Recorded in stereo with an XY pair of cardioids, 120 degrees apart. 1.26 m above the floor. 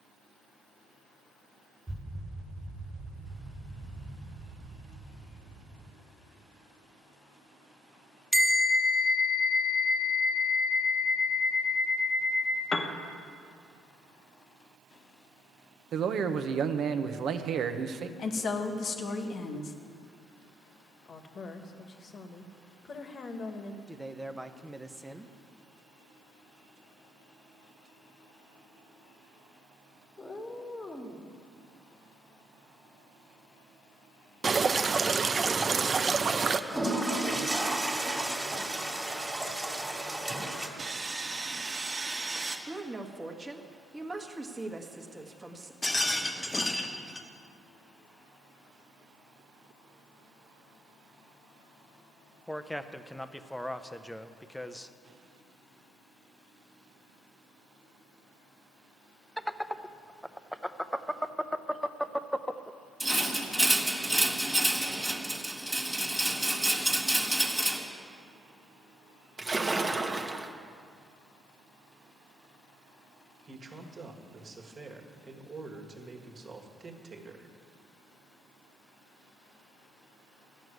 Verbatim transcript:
The lawyer was a young man with light hair whose face... And so the story ends. At first, when she saw me, put her hand on it. Do they thereby commit a sin? You have no fortune. You must receive assistance from... Poor captive cannot be far off, said Joe, because... He trumped up this affair in order to make himself dictator.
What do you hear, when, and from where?
1.9 s an explosion: 15° right, 1.9 m
8.3 s a bell: 10° right, 2 m
12.7 s a piano: 25° left, 1.0 m
15.9 s a man speaking: 55° right, 0.8 m
18.2 s a woman speaking: 55° left, 1.4 m
21.1 s a woman speaking: 40° left, 1.3 m
23.9 s a man speaking: 10° right, 0.7 m
30.2 s a cat meowing: 15° left, 1.3 m
34.4 s dripping: 30° right, 0.5 m
36.7 s a toilet flushing: 10° right, 2 m
40.8 s sawing: 30° right, 1.4 m
42.7 s a woman speaking: 20° right, 1.3 m
45.8 s a rattle: 15° left, 1.1 m
52.5 s a man speaking: 5° left, 0.6 m
59.4 s laughter: straight ahead, 0.7 m
63.0 s a rattle: straight ahead, 1.8 m
69.4 s a splash: 20° right, 1.0 m
73.5 s a man speaking: 35° right, 1.7 m